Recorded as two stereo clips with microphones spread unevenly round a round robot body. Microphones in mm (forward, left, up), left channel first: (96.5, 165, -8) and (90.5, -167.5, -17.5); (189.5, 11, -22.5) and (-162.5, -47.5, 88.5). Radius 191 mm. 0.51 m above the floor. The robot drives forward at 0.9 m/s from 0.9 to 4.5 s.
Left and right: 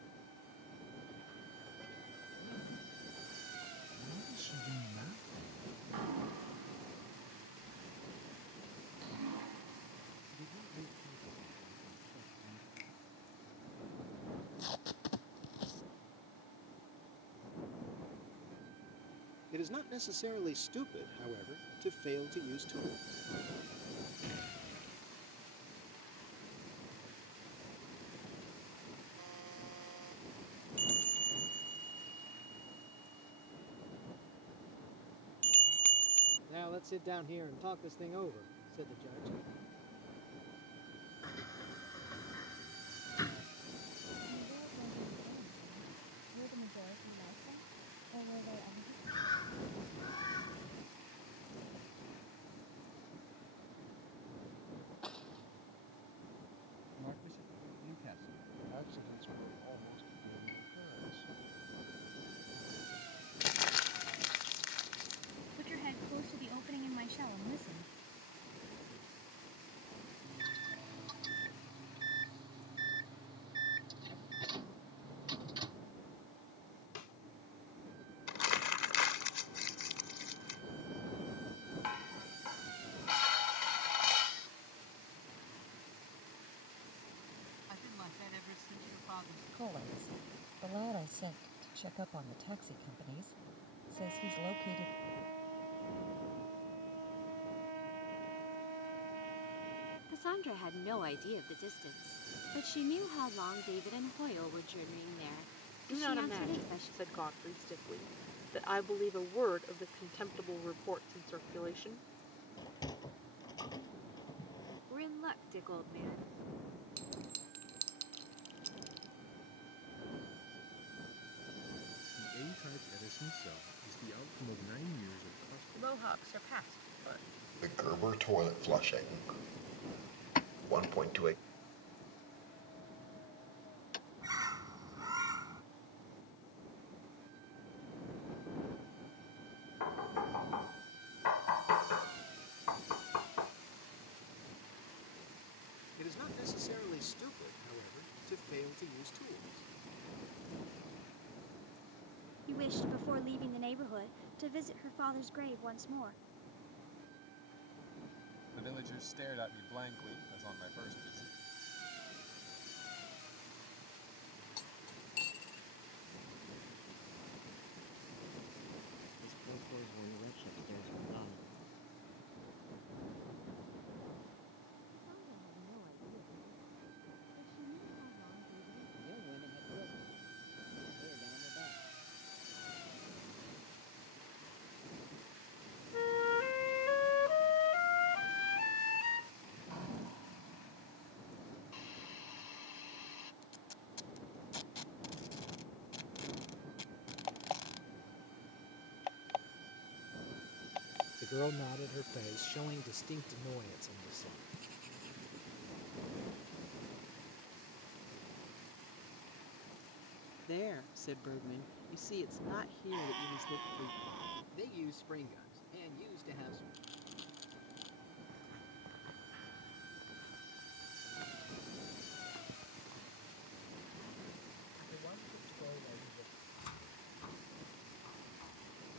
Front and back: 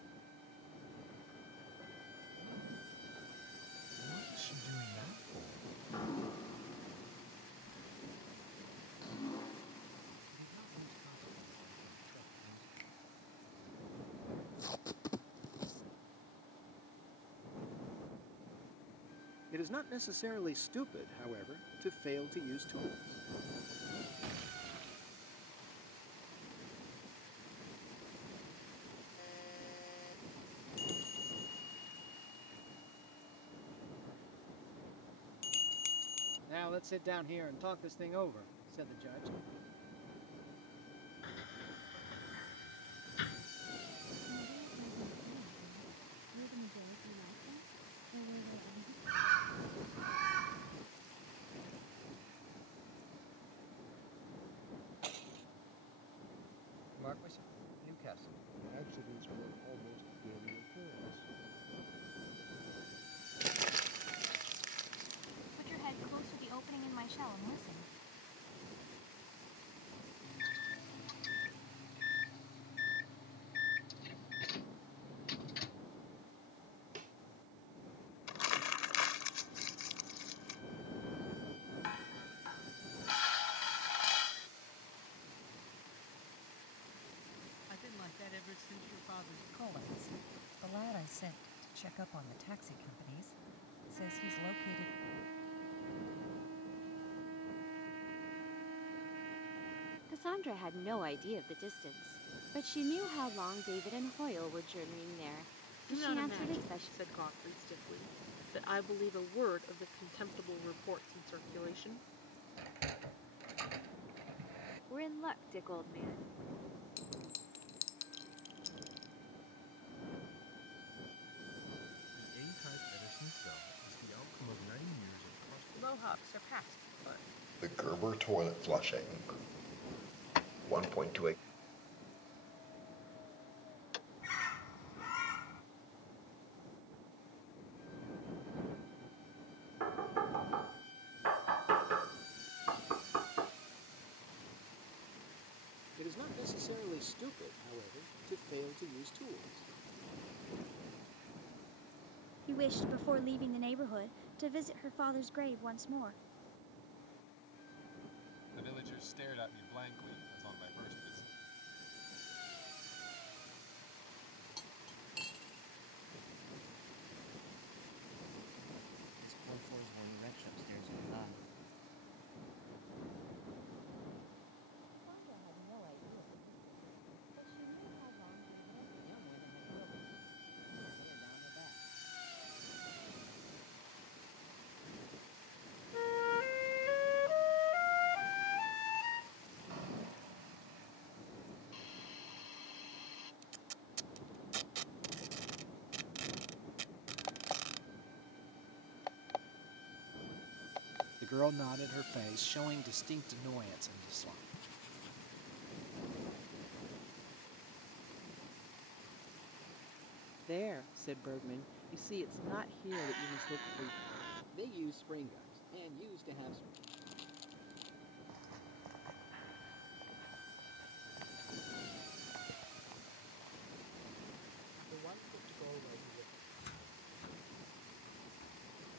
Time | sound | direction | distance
2.3 | a zipper | 140° left | ?
4.0 | a man speaking | 135° right | ?
5.8 | dripping | 70° right | ?
10.3 | a man speaking | 165° right | ?
12.8 | a finger snap | 95° left | ?
14.3 | tape being pulled | 90° left | ?
19.5 | a man speaking | 55° right | ?
24.2 | an explosion | 160° right | ?
29.2 | a buzzer | 60° right | ?
30.8 | a bell | 5° left | ?
36.5 | a man speaking | 150° right | ?
41.2 | a sliding door | 10° left | ?
44.3 | a woman speaking | 125° right | ?
49.0 | a bird | 170° left | ?
55.0 | breaking glass | 175° left | ?
57.0 | a man speaking | 165° right | ?
58.7 | a man speaking | 105° right | ?
60.5 | a piano | 35° left | ?
63.4 | crumpling | 115° left | ?
65.6 | a woman speaking | 30° right | ?
70.2 | a microwave | 20° right | ?
77.0 | a snare drum | 110° left | ?
78.3 | crumpling | 50° left | ?
81.8 | dishes clattering | 60° left | ?
87.7 | a man speaking | 60° right | ?
89.5 | a woman speaking | 15° right | ?
93.9 | a trumpet | 120° right | ?
100.1 | a woman speaking | 80° left | ?
105.9 | a woman speaking | 5° left | ?
112.6 | a sliding door | 170° left | ?
114.9 | a woman speaking | 60° right | ?
117.0 | a clink | 45° right | ?
122.2 | a man speaking | 30° left | ?
125.7 | a woman speaking | 45° right | ?
127.6 | a toilet flushing | 80° right | ?
130.3 | a pop | 25° left | ?
134.2 | a bird | 10° right | ?
139.8 | knocking | 130° left | ?
146.0 | a man speaking | 100° left | ?
152.5 | a woman speaking | 105° right | ?
158.6 | a man speaking | 10° right | ?
164.6 | cutlery clinking | 100° left | ?
169.2 | a man speaking | 150° left | ?
174.9 | a woman speaking | 155° right | ?
179.0 | a man speaking | 25° right | ?
185.9 | a flute | 40° left | ?
189.6 | dripping | 140° right | ?
191.7 | a hiss | 60° left | ?
193.4 | tape being pulled | 165° left | ?
197.3 | an alarm clock | 95° left | ?
201.2 | a man speaking | 150° left | ?
204.5 | writing | 25° right | ?
210.5 | a woman speaking | 80° left | ?
212.9 | a scream | 140° right | ?
214.5 | a man speaking | 100° left | ?
216.7 | a crack | 40° left | ?
218.3 | footsteps | 155° right | ?
224.8 | a man speaking | 145° left | ?
226.4 | a cupboard door | 80° left | ?